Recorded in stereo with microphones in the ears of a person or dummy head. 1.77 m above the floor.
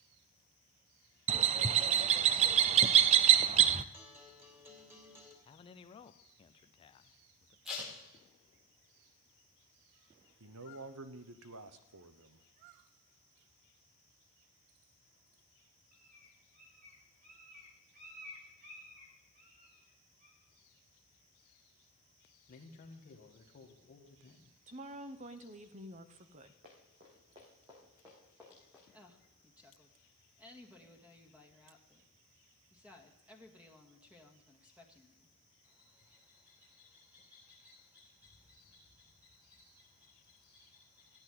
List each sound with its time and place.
1.3 s a bird: 35° right (ahead or behind), 0.6 m
3.9 s a guitar: 10° right (ahead or behind), 3 m
5.5 s a man speaking: 30° left (ahead or behind), 0.8 m
7.7 s tape being pulled: centre (ahead or behind), 2.5 m
10.4 s a man speaking: 75° right (ahead or behind), 1.0 m
15.9 s a bird: 40° right (ahead or behind), 1.9 m
22.5 s a man speaking: 40° left (ahead or behind), 2 m
24.7 s a woman speaking: 35° right (ahead or behind), 0.9 m
26.6 s running footsteps: 40° right (ahead or behind), 4.5 m; by 28.8 s centre (ahead or behind), 4.5 m
28.9 s a woman speaking: 5° right (ahead or behind), 1.7 m
35.6 s a bird: 10° right (ahead or behind), 4 m